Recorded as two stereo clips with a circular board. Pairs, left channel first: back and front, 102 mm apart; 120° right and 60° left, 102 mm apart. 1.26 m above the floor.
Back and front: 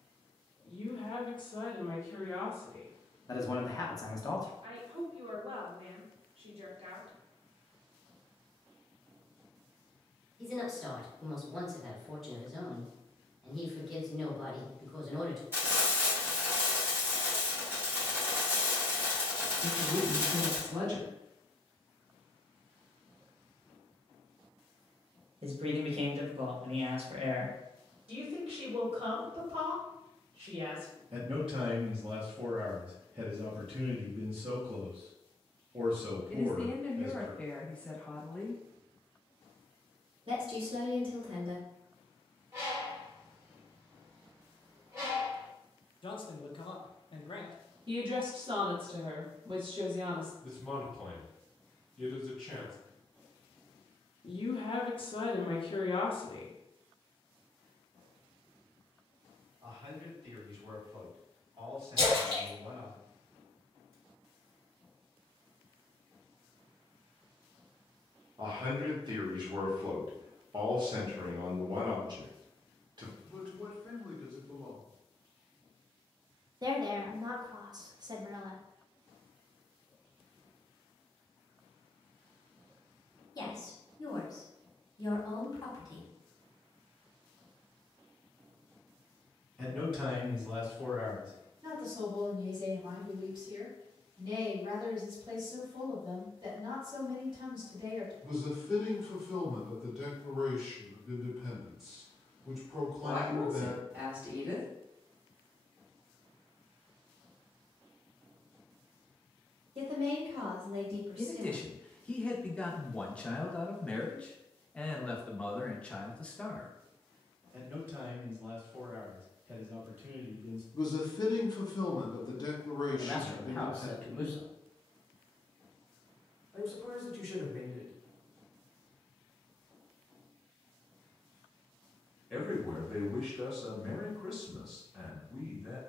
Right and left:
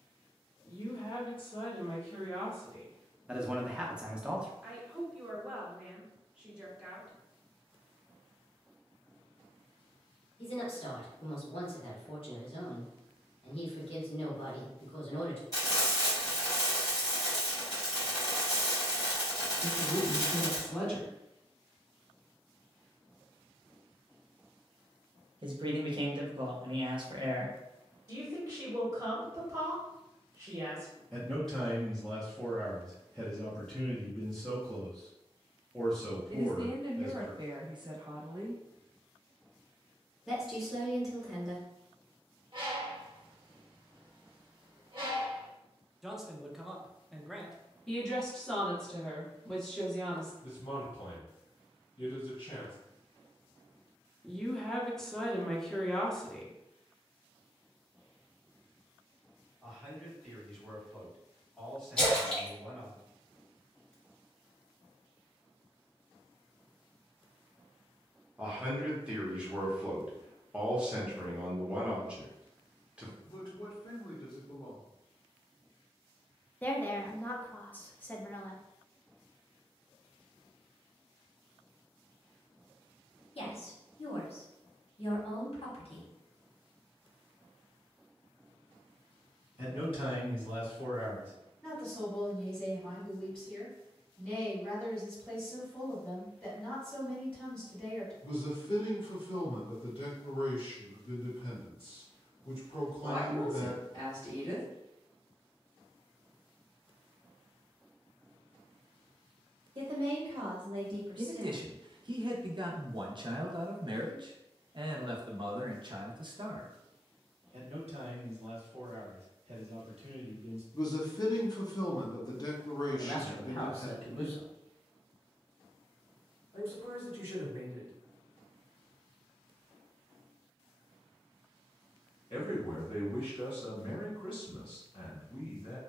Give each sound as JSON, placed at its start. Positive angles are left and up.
{"t": 0.6, "sound": "a woman speaking", "azimuth_deg": 180, "distance_m": 0.7}
{"t": 3.3, "sound": "a man speaking", "azimuth_deg": 140, "distance_m": 0.6}
{"t": 4.6, "sound": "a woman speaking", "azimuth_deg": -20, "distance_m": 0.8}
{"t": 10.4, "sound": "a woman speaking", "azimuth_deg": -90, "distance_m": 1.1}
{"t": 15.5, "sound": "frying", "azimuth_deg": -70, "distance_m": 1.5}
{"t": 19.6, "sound": "a woman speaking", "azimuth_deg": -45, "distance_m": 1.7}
{"t": 25.4, "sound": "a man speaking", "azimuth_deg": 20, "distance_m": 0.7}
{"t": 28.1, "sound": "a woman speaking", "azimuth_deg": -5, "distance_m": 0.9}
{"t": 31.1, "sound": "a man speaking", "azimuth_deg": -35, "distance_m": 0.6}
{"t": 36.3, "sound": "a woman speaking", "azimuth_deg": 105, "distance_m": 0.7}
{"t": 40.3, "sound": "a woman speaking", "azimuth_deg": -30, "distance_m": 1.2}
{"t": 42.5, "sound": "a bird", "azimuth_deg": 50, "distance_m": 1.1}
{"t": 46.0, "sound": "a man speaking", "azimuth_deg": 145, "distance_m": 0.5}
{"t": 47.9, "sound": "a woman speaking", "azimuth_deg": -35, "distance_m": 0.9}
{"t": 50.4, "sound": "a man speaking", "azimuth_deg": -90, "distance_m": 1.7}
{"t": 54.2, "sound": "a woman speaking", "azimuth_deg": 155, "distance_m": 0.6}
{"t": 59.6, "sound": "a man speaking", "azimuth_deg": -40, "distance_m": 1.5}
{"t": 62.0, "sound": "a splash", "azimuth_deg": -40, "distance_m": 1.7}
{"t": 68.4, "sound": "a man speaking", "azimuth_deg": -15, "distance_m": 0.7}
{"t": 73.2, "sound": "a man speaking", "azimuth_deg": -105, "distance_m": 0.7}
{"t": 76.6, "sound": "a woman speaking", "azimuth_deg": -50, "distance_m": 0.5}
{"t": 83.3, "sound": "a woman speaking", "azimuth_deg": -130, "distance_m": 0.9}
{"t": 89.6, "sound": "a man speaking", "azimuth_deg": -90, "distance_m": 1.7}
{"t": 91.6, "sound": "a woman speaking", "azimuth_deg": -40, "distance_m": 1.7}
{"t": 98.2, "sound": "a man speaking", "azimuth_deg": -90, "distance_m": 1.7}
{"t": 103.0, "sound": "a woman speaking", "azimuth_deg": -75, "distance_m": 1.2}
{"t": 109.8, "sound": "a woman speaking", "azimuth_deg": 15, "distance_m": 0.8}
{"t": 111.2, "sound": "a man speaking", "azimuth_deg": 100, "distance_m": 0.5}
{"t": 117.5, "sound": "a man speaking", "azimuth_deg": 70, "distance_m": 0.9}
{"t": 120.7, "sound": "a man speaking", "azimuth_deg": -150, "distance_m": 0.5}
{"t": 122.9, "sound": "a man speaking", "azimuth_deg": -100, "distance_m": 1.1}
{"t": 126.5, "sound": "a man speaking", "azimuth_deg": -90, "distance_m": 1.4}
{"t": 132.3, "sound": "a man speaking", "azimuth_deg": -90, "distance_m": 1.7}